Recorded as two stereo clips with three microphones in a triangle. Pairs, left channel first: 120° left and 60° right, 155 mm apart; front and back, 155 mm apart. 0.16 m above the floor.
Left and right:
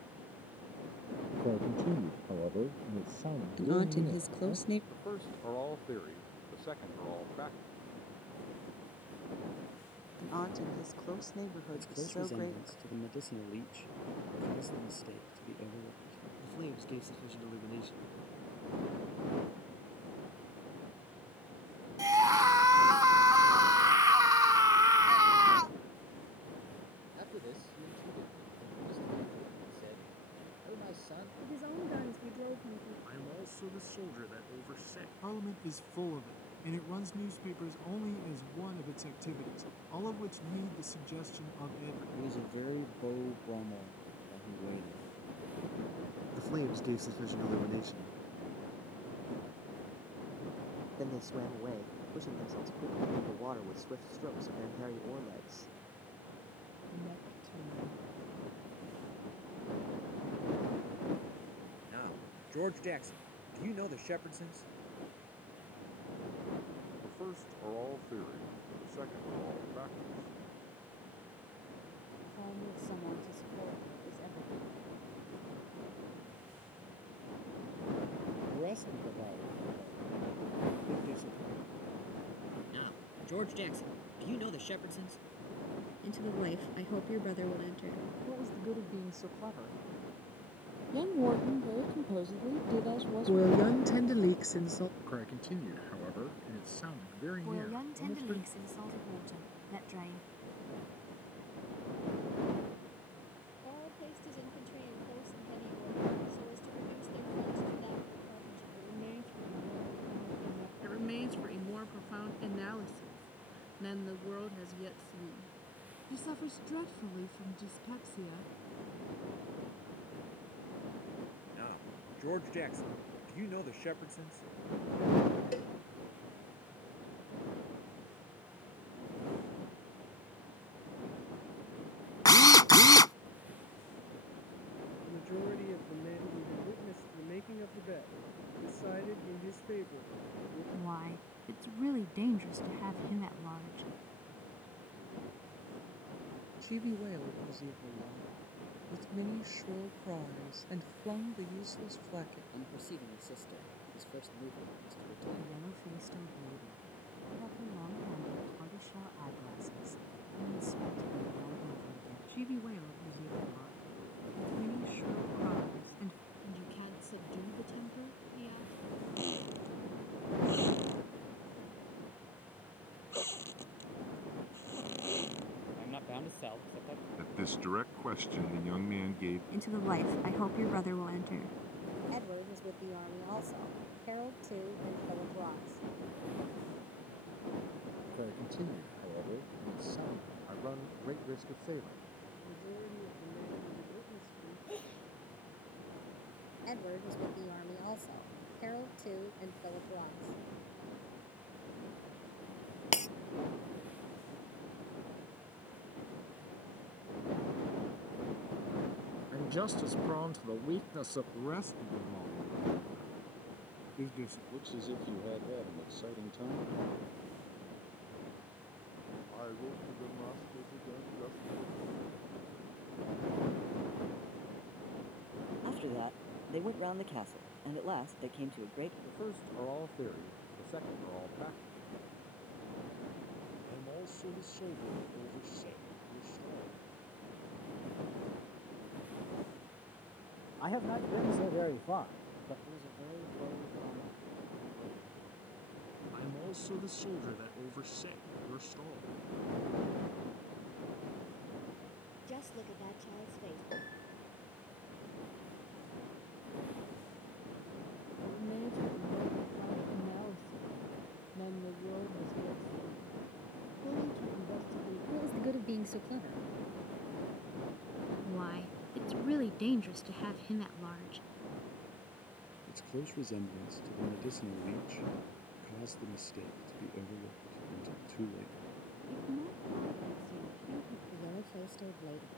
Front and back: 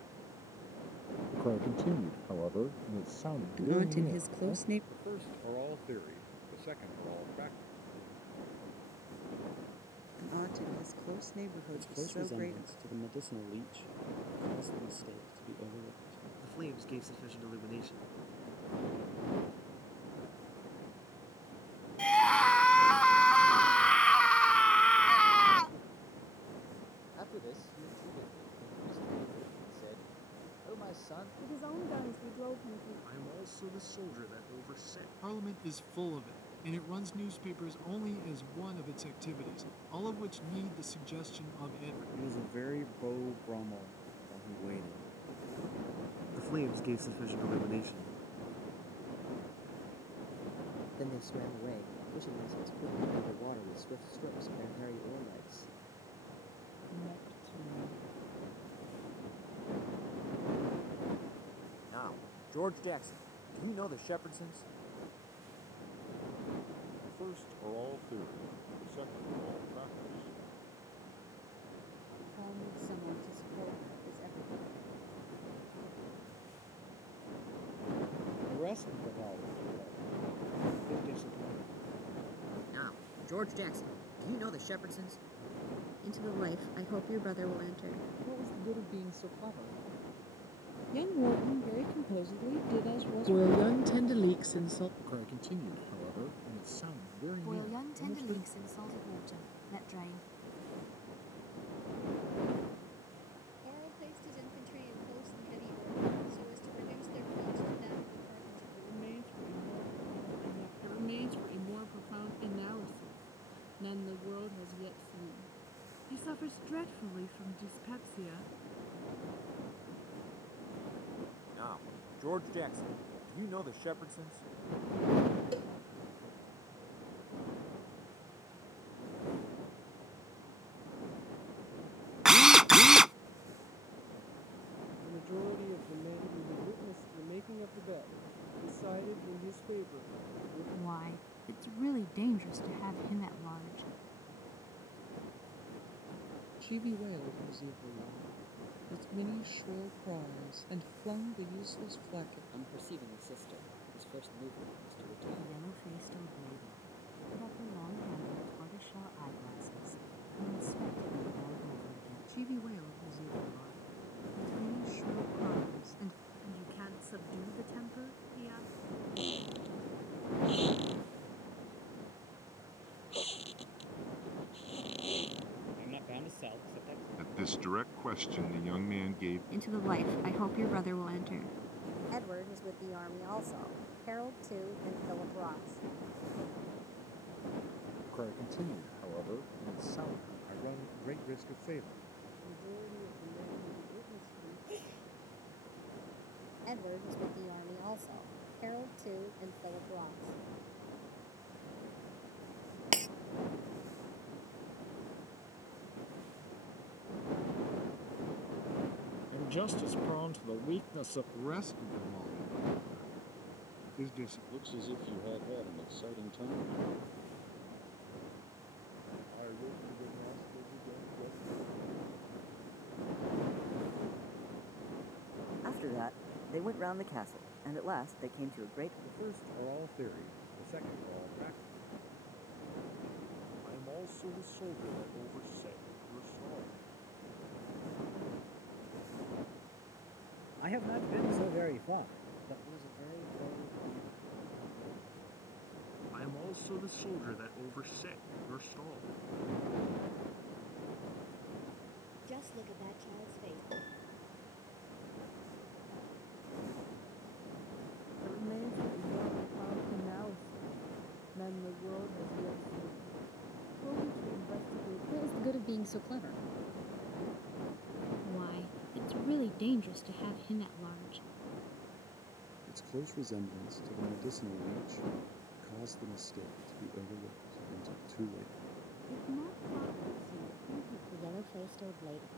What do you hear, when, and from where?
1.3 s a man speaking: 90° right
3.6 s a woman speaking: 165° left
4.9 s a man speaking: 175° right
10.2 s a woman speaking: 175° right
11.7 s a man speaking: 130° left
16.4 s a man speaking: 95° left
22.0 s a scream: 75° right
27.2 s a man speaking: 65° right
31.4 s a woman speaking: 55° right
33.0 s a man speaking: 130° right
35.2 s a man speaking: 85° left
42.1 s a man speaking: 75° left
46.3 s a man speaking: 115° right
51.0 s a man speaking: 10° left
56.9 s a woman speaking: 40° right
61.9 s a man speaking: 60° right
67.0 s a man speaking: 130° right
72.2 s a woman speaking: 155° left
78.5 s a man speaking: 85° right
82.7 s a man speaking: 120° left
86.0 s a woman speaking: 125° left
88.3 s a woman speaking: 130° right
90.9 s a woman speaking: straight ahead
93.3 s a woman speaking: 55° left
95.0 s a man speaking: 160° right
97.4 s a woman speaking: 15° right
103.6 s a woman speaking: 165° left
108.7 s a woman speaking: 20° right
110.8 s a woman speaking: 150° right
116.1 s a woman speaking: 75° left
121.6 s a man speaking: 120° left
125.5 s a cowbell: 130° left
132.2 s a drill: 100° left
135.0 s a woman speaking: 130° left
140.7 s a woman speaking: 20° right
146.6 s a woman speaking: 125° right
152.5 s a man speaking: 135° left
155.4 s a woman speaking: 40° right
162.3 s a woman speaking: 50° left
166.4 s a woman speaking: 110° left
169.2 s a squeak: 45° left
175.8 s a man speaking: 165° right
177.2 s a man speaking: 110° right
179.5 s a woman speaking: 70° left
182.1 s a woman speaking: 105° right
188.1 s a man speaking: 70° right
190.5 s a man speaking: straight ahead
192.4 s a woman speaking: 150° left
194.7 s a sneeze: 160° right
196.7 s a woman speaking: 145° left
202.9 s breaking glass: 155° left
209.3 s a man speaking: 10° right
211.3 s a man speaking: 75° left
214.5 s a man speaking: 120° right
219.3 s a man speaking: straight behind
225.6 s a man speaking: 110° right
229.1 s a man speaking: straight behind
233.6 s a man speaking: 105° left
240.6 s a man speaking: straight behind
242.7 s a man speaking: 15° right
246.1 s a man speaking: 70° right
252.3 s a woman speaking: 155° left
253.7 s a piano: 145° left
258.2 s a woman speaking: 75° left
265.1 s a woman speaking: 60° right
268.2 s a woman speaking: 35° left
272.7 s a man speaking: 120° left
279.1 s a woman speaking: 60° right
281.1 s a woman speaking: 100° left